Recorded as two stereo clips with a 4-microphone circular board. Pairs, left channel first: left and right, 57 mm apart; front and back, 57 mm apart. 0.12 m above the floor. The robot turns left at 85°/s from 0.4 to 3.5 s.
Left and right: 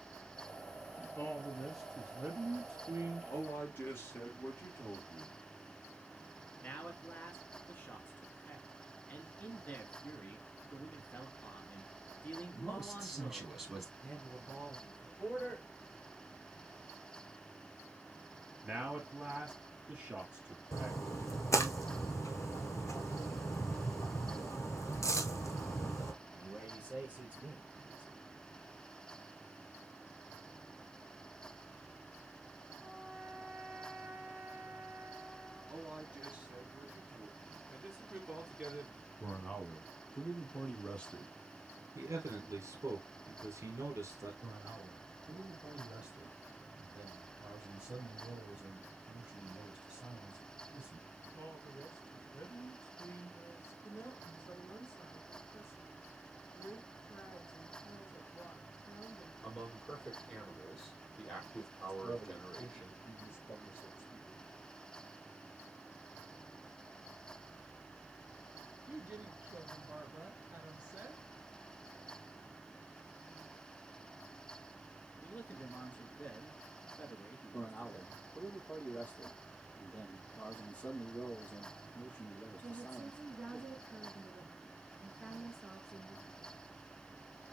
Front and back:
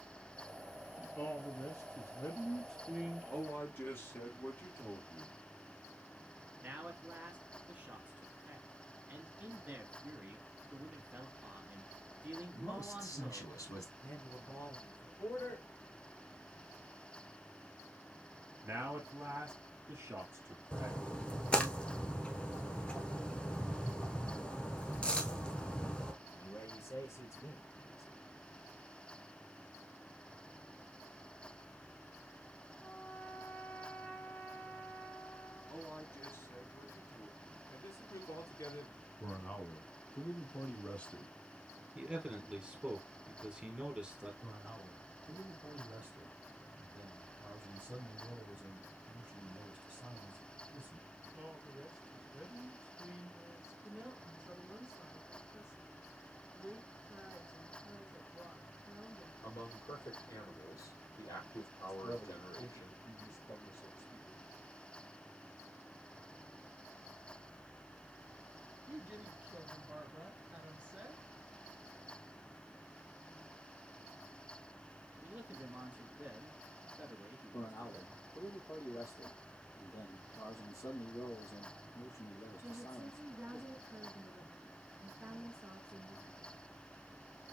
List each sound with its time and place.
1.1 s a man speaking: 65° left, 1.2 m; by 3.2 s 110° right, 1.2 m
3.3 s a man speaking: 60° left, 3 m; by 5.4 s 45° left, 3 m
6.6 s a man speaking: 130° left, 1.7 m
12.5 s a man speaking: straight ahead, 3.5 m
14.0 s a man speaking: 30° left, 2 m
18.6 s a man speaking: 155° right, 1.3 m
20.7 s a splash: 70° left, 1.0 m
26.3 s a man speaking: 20° right, 2.5 m
32.8 s a trumpet: 45° right, 1.7 m
35.7 s a man speaking: 30° right, 1.8 m
37.7 s a man speaking: 15° right, 2.5 m
39.2 s a man speaking: 40° left, 1.2 m
42.0 s a man speaking: 105° right, 2 m
44.4 s a man speaking: 145° right, 2.0 m
51.3 s a man speaking: 110° left, 1.6 m
53.8 s a woman speaking: 110° left, 2 m
59.4 s a man speaking: 10° left, 4 m
61.9 s a man speaking: 45° left, 3.5 m
68.9 s a woman speaking: 140° right, 2.0 m
75.2 s a man speaking: 135° left, 1.7 m
77.5 s a man speaking: 25° left, 3.5 m
82.6 s a woman speaking: straight behind, 1.1 m